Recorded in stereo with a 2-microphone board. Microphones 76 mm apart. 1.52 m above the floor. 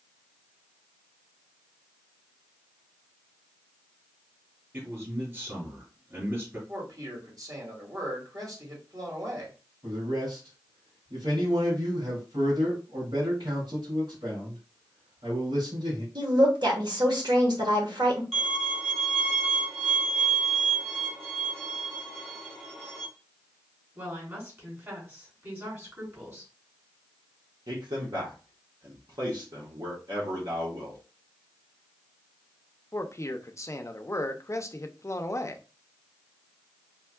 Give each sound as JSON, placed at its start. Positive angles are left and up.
{"t": 4.7, "sound": "a man speaking", "side_deg": -30, "distance_m": 3.0}
{"t": 6.7, "sound": "a man speaking", "side_deg": -50, "distance_m": 1.7}
{"t": 9.8, "sound": "a man speaking", "side_deg": -75, "distance_m": 3.0}
{"t": 16.1, "sound": "a woman speaking", "side_deg": -70, "distance_m": 1.4}
{"t": 18.3, "sound": "a violin", "side_deg": -5, "distance_m": 1.2}
{"t": 23.9, "sound": "a woman speaking", "side_deg": -30, "distance_m": 3.0}
{"t": 27.7, "sound": "a man speaking", "side_deg": -65, "distance_m": 1.4}
{"t": 32.9, "sound": "a man speaking", "side_deg": 40, "distance_m": 0.5}